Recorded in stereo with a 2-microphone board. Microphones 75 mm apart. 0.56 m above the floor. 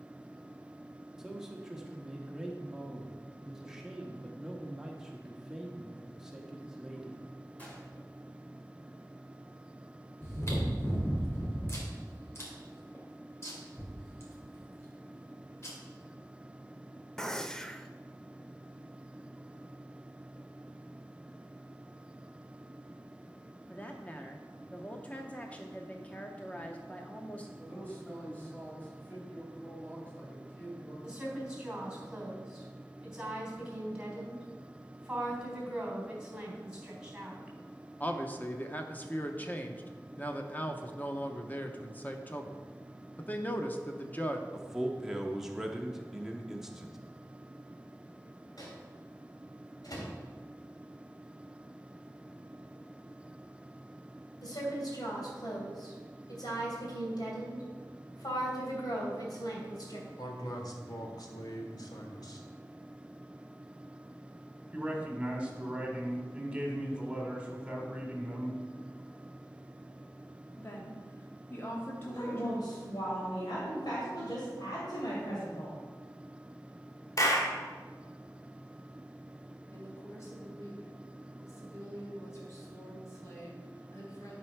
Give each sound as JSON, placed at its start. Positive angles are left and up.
{"t": 1.2, "sound": "a man speaking", "side_deg": -10, "distance_m": 1.2}
{"t": 7.6, "sound": "a gunshot", "side_deg": 20, "distance_m": 4.0}
{"t": 10.2, "sound": "chewing", "side_deg": 40, "distance_m": 2.5}
{"t": 17.2, "sound": "a gunshot", "side_deg": 10, "distance_m": 0.5}
{"t": 23.7, "sound": "a woman speaking", "side_deg": 20, "distance_m": 0.6}
{"t": 27.6, "sound": "a man speaking", "side_deg": 20, "distance_m": 3.5}
{"t": 31.0, "sound": "a woman speaking", "side_deg": -10, "distance_m": 3.0}
{"t": 38.0, "sound": "a man speaking", "side_deg": 20, "distance_m": 0.7}
{"t": 44.5, "sound": "a man speaking", "side_deg": -5, "distance_m": 0.9}
{"t": 48.6, "sound": "a microwave", "side_deg": 55, "distance_m": 3.0}
{"t": 54.4, "sound": "a woman speaking", "side_deg": 65, "distance_m": 3.0}
{"t": 60.2, "sound": "a man speaking", "side_deg": 60, "distance_m": 1.5}
{"t": 64.7, "sound": "a man speaking", "side_deg": -15, "distance_m": 2.0}
{"t": 70.6, "sound": "a woman speaking", "side_deg": 30, "distance_m": 1.1}
{"t": 72.0, "sound": "a woman speaking", "side_deg": 65, "distance_m": 2.0}
{"t": 77.2, "sound": "a clap", "side_deg": 45, "distance_m": 1.2}
{"t": 79.7, "sound": "a woman speaking", "side_deg": 40, "distance_m": 3.5}